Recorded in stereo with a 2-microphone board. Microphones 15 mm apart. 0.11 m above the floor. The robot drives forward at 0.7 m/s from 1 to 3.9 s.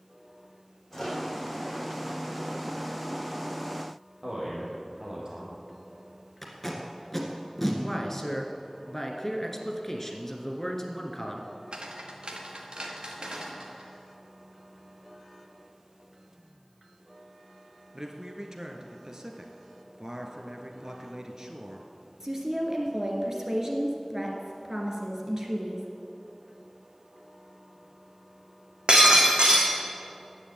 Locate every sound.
0.9 s a microwave: 15° left (ahead or behind), 4.5 m; by 1.2 s 20° left (ahead or behind), 4 m
4.2 s a man speaking: 45° right (ahead or behind), 4.5 m
6.4 s tape being pulled: 5° left (ahead or behind), 1.8 m
7.8 s a man speaking: 15° left (ahead or behind), 1.5 m
11.7 s footsteps: 85° right, 1.7 m; by 13.9 s 65° right (ahead or behind), 3 m
17.9 s a man speaking: 40° right (ahead or behind), 1.4 m
22.2 s a woman speaking: 35° right (ahead or behind), 1.8 m
28.9 s breaking glass: 80° right, 3 m